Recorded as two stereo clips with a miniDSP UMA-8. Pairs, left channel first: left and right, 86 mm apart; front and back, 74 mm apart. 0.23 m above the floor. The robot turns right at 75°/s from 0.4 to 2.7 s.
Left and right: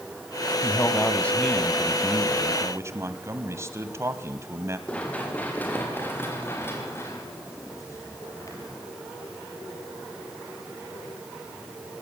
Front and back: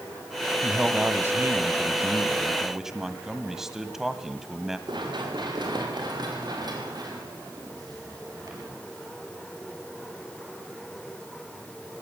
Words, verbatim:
He held out his hand to the gangway by which Montgomery stood talking to a map.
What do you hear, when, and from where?
0.6 s a man speaking: 105° left, 1.4 m; by 4.8 s 100° right, 1.4 m
4.9 s running footsteps: 165° left, 5 m; by 8.7 s 140° left, 7 m